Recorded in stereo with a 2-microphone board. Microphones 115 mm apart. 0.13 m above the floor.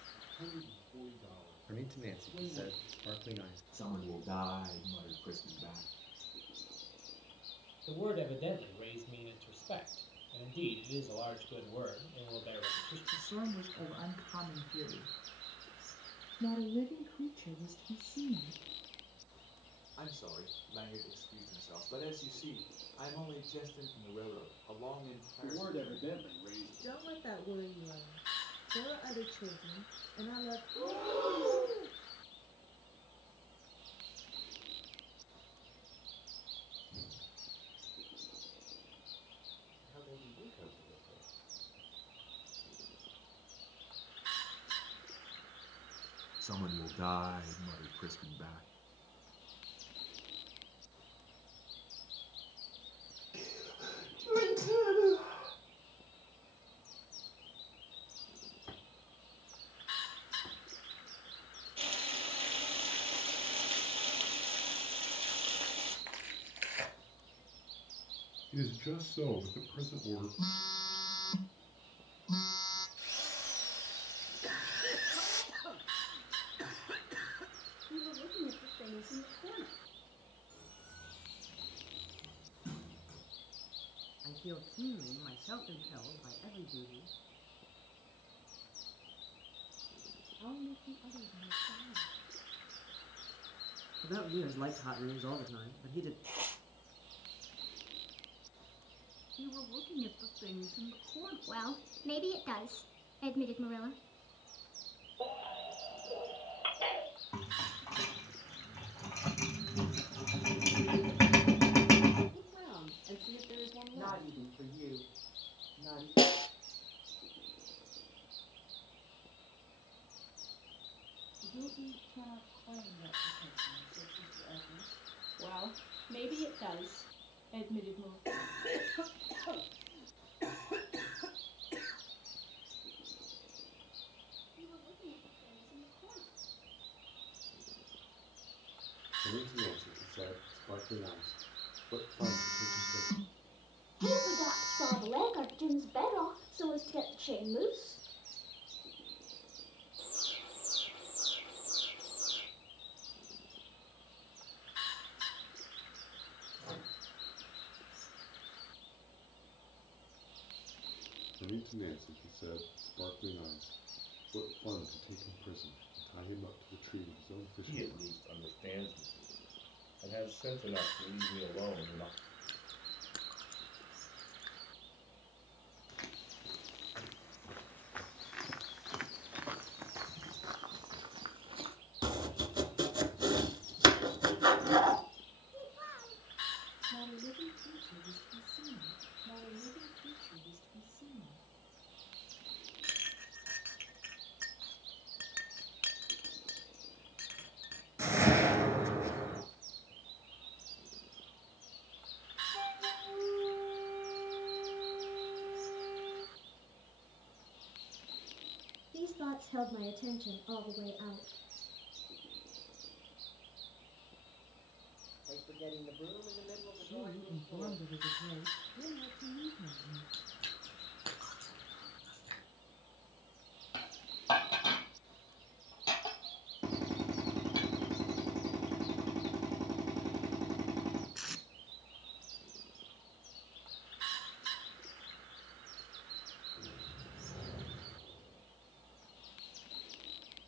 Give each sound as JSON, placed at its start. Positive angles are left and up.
{"t": 0.1, "sound": "a man speaking", "side_deg": -10, "distance_m": 4.0}
{"t": 1.7, "sound": "a man speaking", "side_deg": -5, "distance_m": 2.0}
{"t": 3.7, "sound": "a man speaking", "side_deg": 10, "distance_m": 3.5}
{"t": 7.9, "sound": "a man speaking", "side_deg": 60, "distance_m": 3.0}
{"t": 13.1, "sound": "a woman speaking", "side_deg": -25, "distance_m": 1.6}
{"t": 16.4, "sound": "a woman speaking", "side_deg": 25, "distance_m": 2.0}
{"t": 20.0, "sound": "a man speaking", "side_deg": 40, "distance_m": 4.5}
{"t": 25.4, "sound": "a man speaking", "side_deg": 40, "distance_m": 4.5}
{"t": 26.8, "sound": "a woman speaking", "side_deg": 40, "distance_m": 1.7}
{"t": 30.8, "sound": "breathing", "side_deg": -20, "distance_m": 5.5}
{"t": 36.9, "sound": "an explosion", "side_deg": -20, "distance_m": 1.5}
{"t": 39.8, "sound": "a man speaking", "side_deg": 10, "distance_m": 5.0}
{"t": 46.4, "sound": "a man speaking", "side_deg": -25, "distance_m": 1.2}
{"t": 53.3, "sound": "a sneeze", "side_deg": -30, "distance_m": 5.0}
{"t": 58.7, "sound": "a drawer", "side_deg": 0, "distance_m": 3.5}
{"t": 61.8, "sound": "frying", "side_deg": -55, "distance_m": 3.0}
{"t": 66.1, "sound": "tearing paper", "side_deg": -15, "distance_m": 2.0}
{"t": 68.5, "sound": "a man speaking", "side_deg": 20, "distance_m": 2.0}
{"t": 70.4, "sound": "a phone buzzing", "side_deg": 40, "distance_m": 0.8}
{"t": 73.0, "sound": "a drill", "side_deg": 25, "distance_m": 2.5}
{"t": 74.4, "sound": "a cough", "side_deg": -5, "distance_m": 1.6}
{"t": 77.9, "sound": "a woman speaking", "side_deg": -25, "distance_m": 1.7}
{"t": 80.5, "sound": "a squeak", "side_deg": 10, "distance_m": 3.0}
{"t": 84.2, "sound": "a man speaking", "side_deg": 25, "distance_m": 1.4}
{"t": 90.4, "sound": "a woman speaking", "side_deg": -15, "distance_m": 2.5}
{"t": 94.0, "sound": "a man speaking", "side_deg": -25, "distance_m": 1.5}
{"t": 96.2, "sound": "tearing paper", "side_deg": -20, "distance_m": 1.0}
{"t": 99.4, "sound": "a woman speaking", "side_deg": -10, "distance_m": 1.1}
{"t": 101.5, "sound": "a woman speaking", "side_deg": 10, "distance_m": 1.4}
{"t": 105.2, "sound": "a baby crying", "side_deg": -40, "distance_m": 6.0}
{"t": 107.3, "sound": "a rattle", "side_deg": 25, "distance_m": 3.0}
{"t": 112.3, "sound": "a woman speaking", "side_deg": -40, "distance_m": 2.5}
{"t": 113.9, "sound": "a woman speaking", "side_deg": -30, "distance_m": 5.5}
{"t": 116.2, "sound": "a snare drum", "side_deg": 50, "distance_m": 0.5}
{"t": 121.4, "sound": "a woman speaking", "side_deg": 40, "distance_m": 5.0}
{"t": 125.4, "sound": "a woman speaking", "side_deg": -5, "distance_m": 3.5}
{"t": 128.2, "sound": "a cough", "side_deg": 15, "distance_m": 2.5}
{"t": 134.6, "sound": "a woman speaking", "side_deg": -20, "distance_m": 6.0}
{"t": 139.2, "sound": "a man speaking", "side_deg": -45, "distance_m": 4.5}
{"t": 142.2, "sound": "a phone buzzing", "side_deg": 35, "distance_m": 4.5}
{"t": 144.0, "sound": "a woman speaking", "side_deg": -5, "distance_m": 4.0}
{"t": 150.0, "sound": "an alarm", "side_deg": 50, "distance_m": 3.0}
{"t": 156.6, "sound": "a microwave", "side_deg": -45, "distance_m": 5.5}
{"t": 161.4, "sound": "a man speaking", "side_deg": 50, "distance_m": 2.0}
{"t": 167.7, "sound": "a man speaking", "side_deg": 25, "distance_m": 2.5}
{"t": 172.2, "sound": "chewing", "side_deg": -45, "distance_m": 0.8}
{"t": 175.9, "sound": "footsteps", "side_deg": 35, "distance_m": 2.5}
{"t": 182.0, "sound": "chopping", "side_deg": -40, "distance_m": 0.8}
{"t": 185.5, "sound": "a child speaking", "side_deg": -20, "distance_m": 1.5}
{"t": 186.9, "sound": "a woman speaking", "side_deg": -40, "distance_m": 5.5}
{"t": 189.2, "sound": "a woman speaking", "side_deg": -10, "distance_m": 4.0}
{"t": 192.8, "sound": "a clink", "side_deg": -20, "distance_m": 0.9}
{"t": 198.0, "sound": "a whoosh", "side_deg": -25, "distance_m": 1.5}
{"t": 202.5, "sound": "a flute", "side_deg": -20, "distance_m": 2.5}
{"t": 208.9, "sound": "a woman speaking", "side_deg": -45, "distance_m": 2.5}
{"t": 215.3, "sound": "a man speaking", "side_deg": 35, "distance_m": 4.5}
{"t": 216.8, "sound": "a woman speaking", "side_deg": 35, "distance_m": 1.6}
{"t": 220.1, "sound": "chewing", "side_deg": -55, "distance_m": 4.5}
{"t": 223.7, "sound": "dishes clattering", "side_deg": 35, "distance_m": 2.0}
{"t": 226.6, "sound": "a drill", "side_deg": -35, "distance_m": 5.5}
{"t": 231.2, "sound": "tape being pulled", "side_deg": 0, "distance_m": 0.9}
{"t": 236.6, "sound": "a whoosh", "side_deg": 55, "distance_m": 3.0}